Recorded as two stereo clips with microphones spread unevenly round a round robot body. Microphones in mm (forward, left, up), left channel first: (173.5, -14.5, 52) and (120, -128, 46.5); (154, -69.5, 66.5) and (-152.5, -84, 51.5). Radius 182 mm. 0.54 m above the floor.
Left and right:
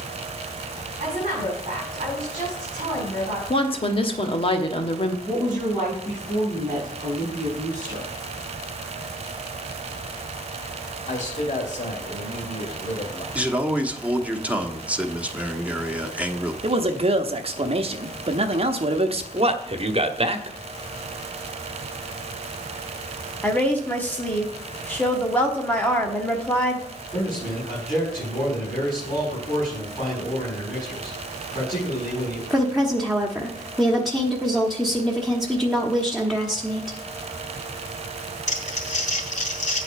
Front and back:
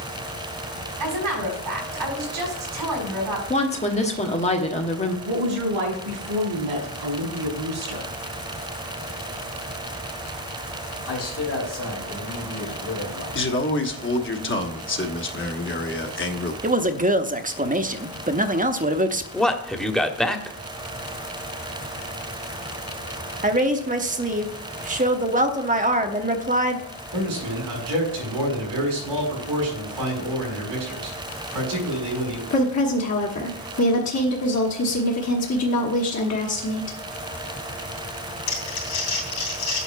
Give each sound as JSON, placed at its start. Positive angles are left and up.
{"t": 1.0, "sound": "a woman speaking", "azimuth_deg": 175, "distance_m": 4.5}
{"t": 3.5, "sound": "a woman speaking", "azimuth_deg": 65, "distance_m": 1.1}
{"t": 5.2, "sound": "a woman speaking", "azimuth_deg": 160, "distance_m": 4.5}
{"t": 11.1, "sound": "a man speaking", "azimuth_deg": 50, "distance_m": 3.0}
{"t": 13.3, "sound": "a man speaking", "azimuth_deg": -40, "distance_m": 1.3}
{"t": 16.6, "sound": "a man speaking", "azimuth_deg": -120, "distance_m": 0.9}
{"t": 19.3, "sound": "a man speaking", "azimuth_deg": -85, "distance_m": 1.1}
{"t": 23.4, "sound": "a woman speaking", "azimuth_deg": 140, "distance_m": 0.9}
{"t": 27.1, "sound": "a man speaking", "azimuth_deg": 150, "distance_m": 5.0}
{"t": 32.5, "sound": "a woman speaking", "azimuth_deg": -25, "distance_m": 1.5}
{"t": 38.5, "sound": "crumpling", "azimuth_deg": 45, "distance_m": 3.5}